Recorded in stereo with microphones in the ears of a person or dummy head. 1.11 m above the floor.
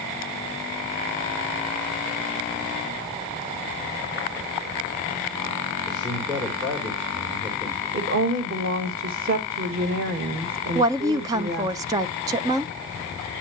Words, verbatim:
It only belongs to septuagenarians. What have you come for, Striped Chipmunk?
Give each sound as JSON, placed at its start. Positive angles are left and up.
{"t": 5.9, "sound": "a man speaking", "side_deg": 0, "distance_m": 2.0}
{"t": 7.9, "sound": "a woman speaking", "side_deg": -45, "distance_m": 1.8}
{"t": 10.8, "sound": "a woman speaking", "side_deg": -20, "distance_m": 0.6}